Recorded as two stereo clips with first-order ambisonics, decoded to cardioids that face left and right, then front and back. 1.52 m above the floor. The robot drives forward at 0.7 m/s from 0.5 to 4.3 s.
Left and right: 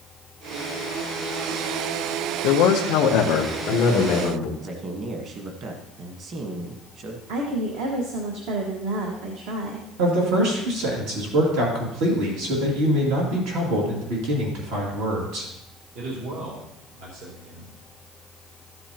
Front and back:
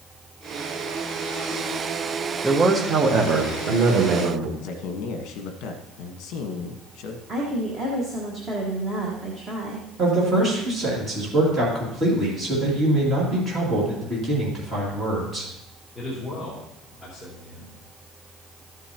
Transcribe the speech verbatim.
There was, however, another memorable. As I came near, she looked up, and seeing me, showed, I can be ever so much better than that if I try. Of the first few sentences worked out completely so that you may not be troubled at the beginning to find words. It is well, I said again.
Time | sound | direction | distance
2.4 | a man speaking | 95° left | 0.8 m
4.6 | a man speaking | 35° right | 1.3 m
7.3 | a woman speaking | 110° right | 1.6 m
10.0 | a man speaking | 115° right | 2.5 m
15.9 | a man speaking | 100° right | 3 m